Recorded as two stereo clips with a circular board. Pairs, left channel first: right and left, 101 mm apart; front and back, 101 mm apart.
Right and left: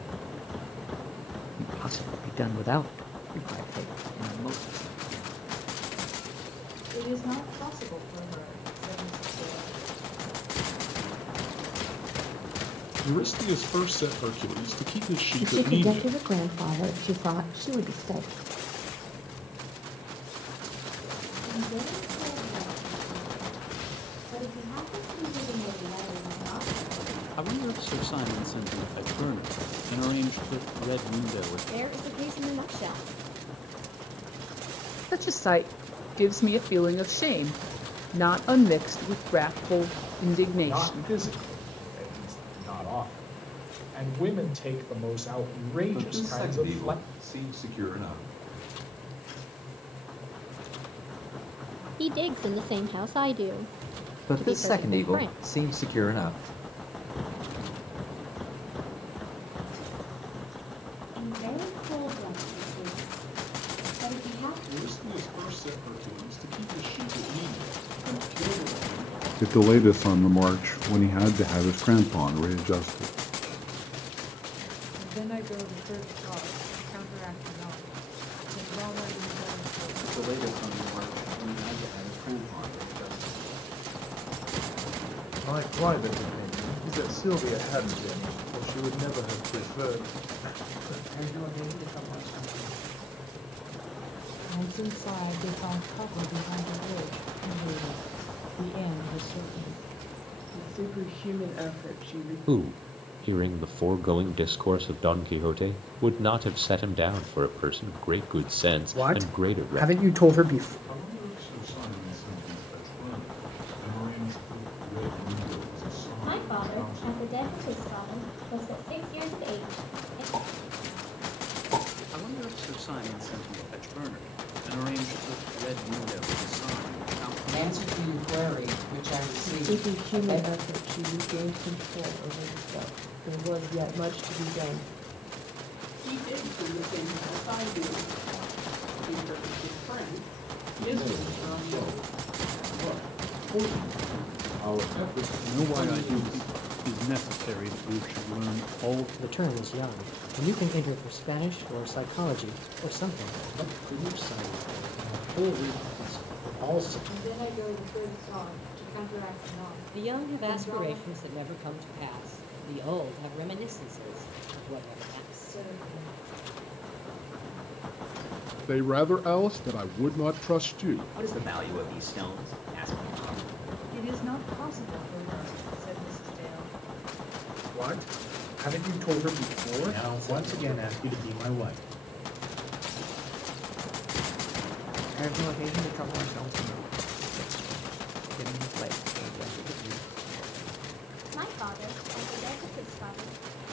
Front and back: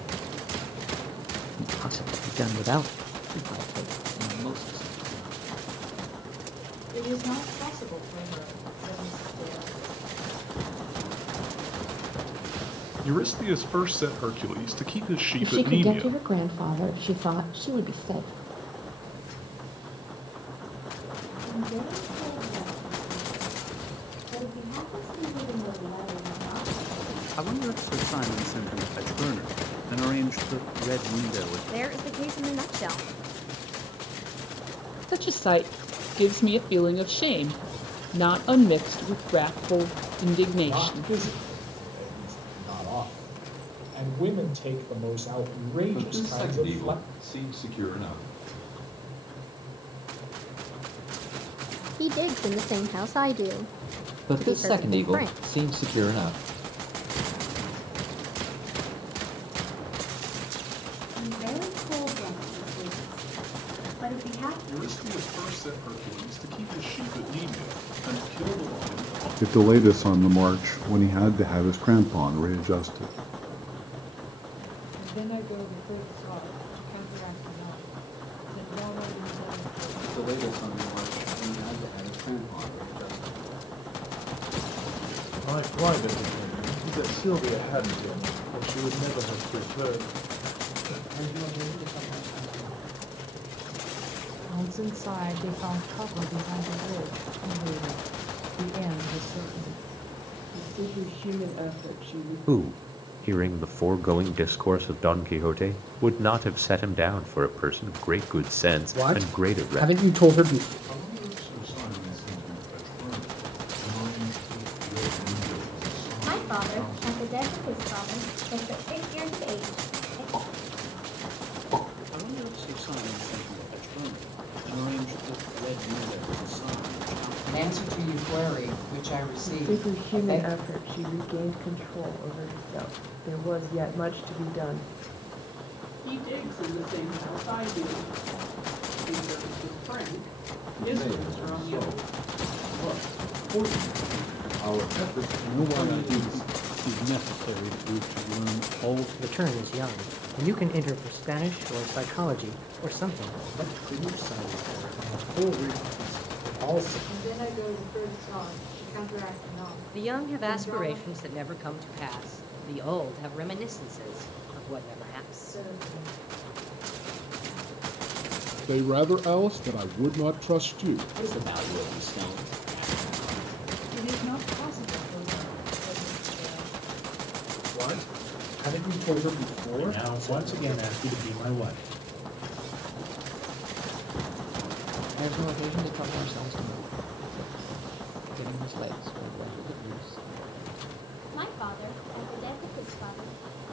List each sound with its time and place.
1.6 s a man speaking: straight ahead, 0.6 m; by 5.3 s 150° right, 2.0 m
6.9 s a woman speaking: 45° right, 4.5 m
13.0 s a man speaking: 100° right, 1.0 m
15.4 s a woman speaking: 140° left, 1.6 m
21.4 s a woman speaking: 20° right, 3 m
27.4 s a man speaking: 60° right, 0.6 m
31.7 s a woman speaking: 95° left, 0.8 m
35.1 s a woman speaking: 30° right, 0.6 m
40.6 s a man speaking: 175° left, 2.5 m
45.9 s a man speaking: 30° left, 3.5 m
52.0 s a woman speaking: 125° left, 0.5 m
54.3 s a man speaking: 145° right, 1.1 m
61.1 s a woman speaking: 70° right, 4 m
64.7 s a man speaking: 95° left, 2.5 m
69.4 s a man speaking: 140° right, 0.6 m
75.0 s a woman speaking: straight ahead, 2 m
80.0 s a man speaking: 40° left, 3 m
85.4 s a man speaking: 35° right, 1.7 m
91.1 s a man speaking: 35° right, 4 m
94.5 s a woman speaking: 115° right, 1.0 m
100.5 s a woman speaking: 175° left, 1.9 m
102.5 s a man speaking: 115° left, 0.6 m
109.0 s a man speaking: 150° left, 1.2 m
110.9 s a man speaking: 40° right, 6 m
116.2 s a woman speaking: 100° right, 2.5 m
120.3 s a pop: 20° right, 6 m
122.1 s a man speaking: straight behind, 1.8 m
127.4 s a woman speaking: 45° left, 3.5 m
129.4 s a woman speaking: 70° left, 1.7 m
136.1 s a woman speaking: 50° right, 5 m
140.8 s a man speaking: 55° left, 2.5 m
145.4 s a man speaking: 5° left, 0.8 m
149.2 s a man speaking: 105° right, 1.0 m
153.6 s a man speaking: 115° left, 2.5 m
157.1 s a woman speaking: 50° right, 6 m
159.9 s a man speaking: 90° left, 1.3 m
165.3 s a woman speaking: 60° right, 6 m
168.7 s a man speaking: 170° right, 0.5 m
171.2 s a man speaking: 160° left, 2.5 m
173.9 s a woman speaking: 5° right, 4 m
177.7 s a man speaking: 20° left, 2 m
179.7 s a man speaking: 30° right, 3.5 m
185.1 s a man speaking: 155° right, 1.1 m
191.3 s a woman speaking: 40° left, 2 m